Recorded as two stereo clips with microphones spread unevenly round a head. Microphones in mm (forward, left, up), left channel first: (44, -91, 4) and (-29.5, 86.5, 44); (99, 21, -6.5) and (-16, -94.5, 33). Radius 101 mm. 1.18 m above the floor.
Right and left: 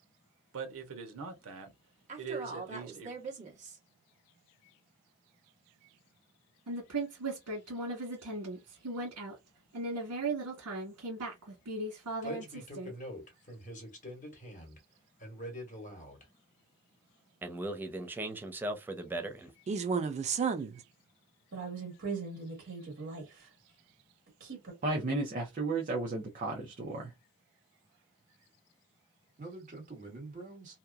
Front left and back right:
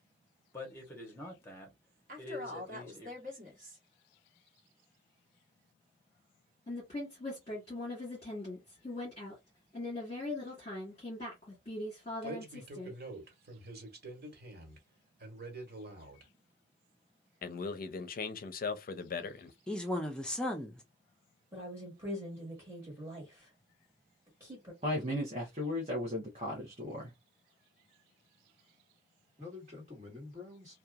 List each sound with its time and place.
0.5 s a man speaking: 115° left, 0.9 m
2.1 s a woman speaking: 170° left, 1.3 m
6.7 s a woman speaking: 105° left, 1.3 m
12.2 s a man speaking: 110° right, 1.3 m
17.4 s a man speaking: 30° left, 0.5 m
19.7 s a woman speaking: 85° left, 0.5 m
21.5 s a woman speaking: 150° left, 1.5 m
24.8 s a man speaking: 165° left, 0.7 m
29.4 s a man speaking: 165° left, 1.5 m